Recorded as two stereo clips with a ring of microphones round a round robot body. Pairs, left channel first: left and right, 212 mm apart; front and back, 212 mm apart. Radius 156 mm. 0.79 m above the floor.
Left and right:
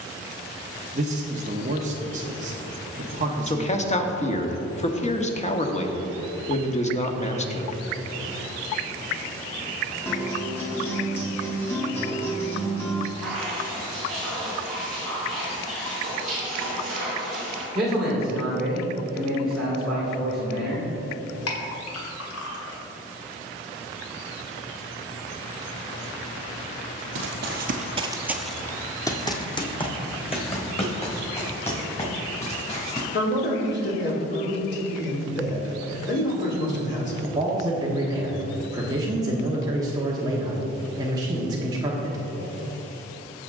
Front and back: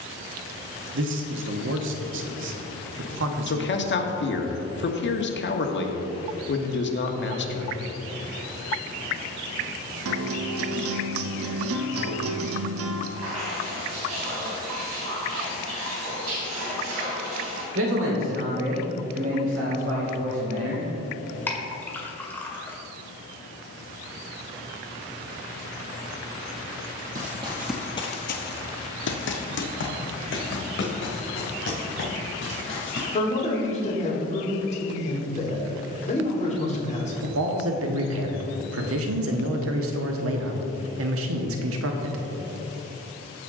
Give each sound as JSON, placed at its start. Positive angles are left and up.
{"t": 0.9, "sound": "a man speaking", "azimuth_deg": -150, "distance_m": 0.9}
{"t": 3.5, "sound": "a man speaking", "azimuth_deg": 30, "distance_m": 1.3}
{"t": 10.1, "sound": "a guitar", "azimuth_deg": 170, "distance_m": 0.8}
{"t": 13.2, "sound": "dripping", "azimuth_deg": 180, "distance_m": 3.5}
{"t": 17.8, "sound": "a man speaking", "azimuth_deg": 180, "distance_m": 3.5}
{"t": 21.5, "sound": "a clink", "azimuth_deg": 80, "distance_m": 2.0}
{"t": 27.1, "sound": "running footsteps", "azimuth_deg": -120, "distance_m": 1.3}
{"t": 33.1, "sound": "a man speaking", "azimuth_deg": 55, "distance_m": 3.0}
{"t": 37.2, "sound": "a man speaking", "azimuth_deg": -165, "distance_m": 1.1}